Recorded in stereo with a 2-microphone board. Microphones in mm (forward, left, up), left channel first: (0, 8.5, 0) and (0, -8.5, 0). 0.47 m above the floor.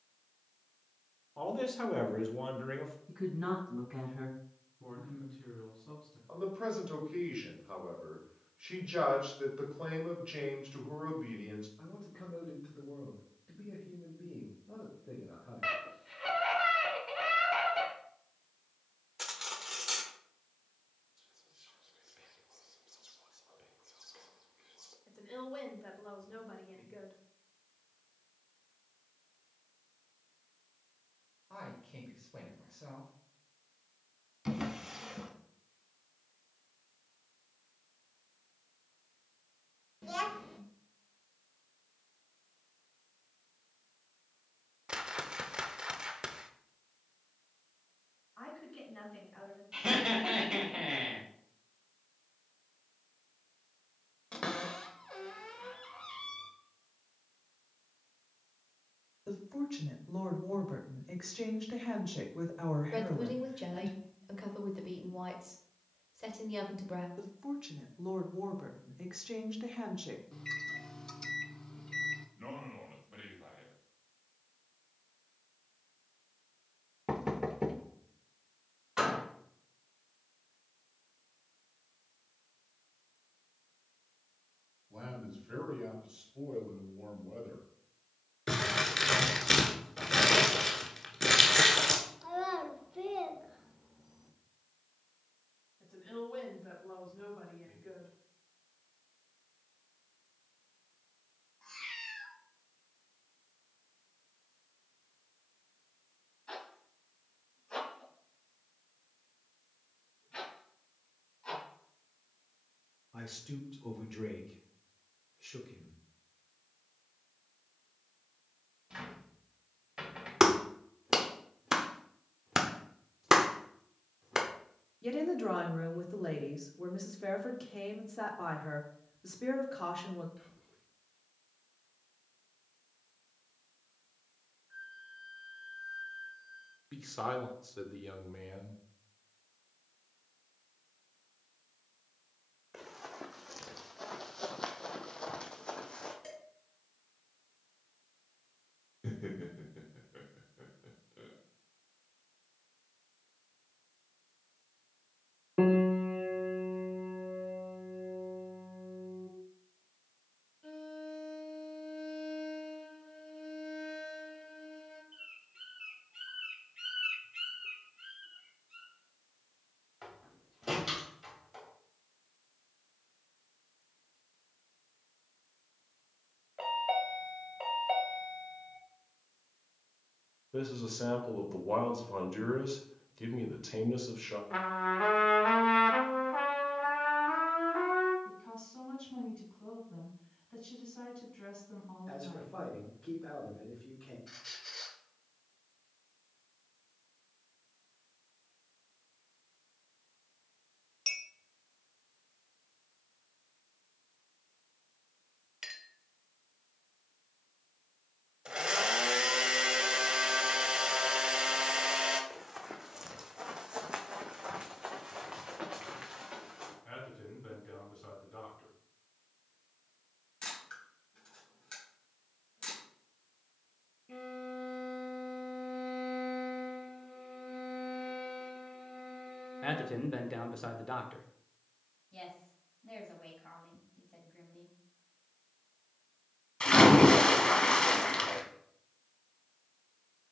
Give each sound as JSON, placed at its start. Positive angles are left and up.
{"t": 1.4, "sound": "a man speaking", "side_deg": 20, "distance_m": 1.1}
{"t": 3.1, "sound": "a woman speaking", "side_deg": -50, "distance_m": 3.0}
{"t": 4.8, "sound": "a man speaking", "side_deg": 65, "distance_m": 4.0}
{"t": 6.3, "sound": "a man speaking", "side_deg": -60, "distance_m": 1.8}
{"t": 11.8, "sound": "a man speaking", "side_deg": 60, "distance_m": 1.8}
{"t": 15.6, "sound": "a scream", "side_deg": -15, "distance_m": 1.5}
{"t": 19.2, "sound": "cutlery clinking", "side_deg": -15, "distance_m": 0.8}
{"t": 21.2, "sound": "whispering", "side_deg": -30, "distance_m": 0.9}
{"t": 25.1, "sound": "a woman speaking", "side_deg": 35, "distance_m": 1.4}
{"t": 31.5, "sound": "a man speaking", "side_deg": 20, "distance_m": 1.5}
{"t": 34.5, "sound": "a drawer", "side_deg": -25, "distance_m": 0.9}
{"t": 40.0, "sound": "a child speaking", "side_deg": 5, "distance_m": 1.0}
{"t": 44.9, "sound": "a whoosh", "side_deg": -55, "distance_m": 0.6}
{"t": 48.4, "sound": "a woman speaking", "side_deg": 70, "distance_m": 3.5}
{"t": 49.7, "sound": "laughter", "side_deg": -50, "distance_m": 2.5}
{"t": 54.3, "sound": "a cupboard door", "side_deg": 70, "distance_m": 0.9}
{"t": 59.3, "sound": "a woman speaking", "side_deg": 20, "distance_m": 1.6}
{"t": 62.9, "sound": "a woman speaking", "side_deg": -20, "distance_m": 1.4}
{"t": 67.2, "sound": "a woman speaking", "side_deg": -35, "distance_m": 0.9}
{"t": 70.3, "sound": "a microwave", "side_deg": 35, "distance_m": 0.6}
{"t": 72.4, "sound": "a man speaking", "side_deg": -50, "distance_m": 2.0}
{"t": 77.1, "sound": "knocking", "side_deg": -45, "distance_m": 0.7}
{"t": 79.0, "sound": "a door slam", "side_deg": -30, "distance_m": 3.0}
{"t": 84.9, "sound": "a man speaking", "side_deg": -55, "distance_m": 2.5}
{"t": 88.5, "sound": "crumpling", "side_deg": 20, "distance_m": 1.3}
{"t": 92.2, "sound": "a child speaking", "side_deg": -35, "distance_m": 0.9}
{"t": 95.8, "sound": "a woman speaking", "side_deg": 70, "distance_m": 3.5}
{"t": 101.6, "sound": "a cat meowing", "side_deg": 55, "distance_m": 3.0}
{"t": 106.5, "sound": "a zipper", "side_deg": 70, "distance_m": 2.5}
{"t": 113.1, "sound": "a man speaking", "side_deg": -5, "distance_m": 1.5}
{"t": 118.9, "sound": "a cupboard door", "side_deg": -55, "distance_m": 3.0}
{"t": 120.4, "sound": "a clap", "side_deg": -30, "distance_m": 0.8}
{"t": 125.0, "sound": "a woman speaking", "side_deg": 20, "distance_m": 1.1}
{"t": 130.4, "sound": "whispering", "side_deg": -5, "distance_m": 1.1}
{"t": 134.7, "sound": "a flute", "side_deg": -35, "distance_m": 1.6}
{"t": 136.9, "sound": "a man speaking", "side_deg": 0, "distance_m": 0.9}
{"t": 142.7, "sound": "running footsteps", "side_deg": -15, "distance_m": 1.2}
{"t": 146.2, "sound": "dishes clattering", "side_deg": 55, "distance_m": 2.5}
{"t": 149.0, "sound": "laughter", "side_deg": 40, "distance_m": 1.0}
{"t": 155.6, "sound": "a piano", "side_deg": -65, "distance_m": 0.8}
{"t": 160.6, "sound": "a violin", "side_deg": 75, "distance_m": 1.4}
{"t": 165.1, "sound": "a bird", "side_deg": -40, "distance_m": 1.2}
{"t": 170.0, "sound": "a door slam", "side_deg": -10, "distance_m": 2.0}
{"t": 176.6, "sound": "a chime", "side_deg": -65, "distance_m": 2.0}
{"t": 180.5, "sound": "a man speaking", "side_deg": 10, "distance_m": 1.4}
{"t": 184.5, "sound": "a trumpet", "side_deg": 40, "distance_m": 1.3}
{"t": 188.2, "sound": "a woman speaking", "side_deg": 80, "distance_m": 3.5}
{"t": 192.1, "sound": "a man speaking", "side_deg": 70, "distance_m": 3.5}
{"t": 194.3, "sound": "a squeak", "side_deg": 20, "distance_m": 1.4}
{"t": 201.1, "sound": "a clink", "side_deg": 40, "distance_m": 0.6}
{"t": 205.6, "sound": "a clink", "side_deg": -30, "distance_m": 0.8}
{"t": 208.4, "sound": "a blender", "side_deg": -70, "distance_m": 0.8}
{"t": 212.3, "sound": "running footsteps", "side_deg": -15, "distance_m": 1.2}
{"t": 216.8, "sound": "a man speaking", "side_deg": 65, "distance_m": 3.5}
{"t": 220.4, "sound": "a camera shutter", "side_deg": 70, "distance_m": 3.0}
{"t": 224.1, "sound": "a violin", "side_deg": 75, "distance_m": 1.4}
{"t": 229.6, "sound": "a man speaking", "side_deg": 40, "distance_m": 0.9}
{"t": 232.1, "sound": "a woman speaking", "side_deg": 55, "distance_m": 3.5}
{"t": 236.6, "sound": "a splash", "side_deg": 75, "distance_m": 0.9}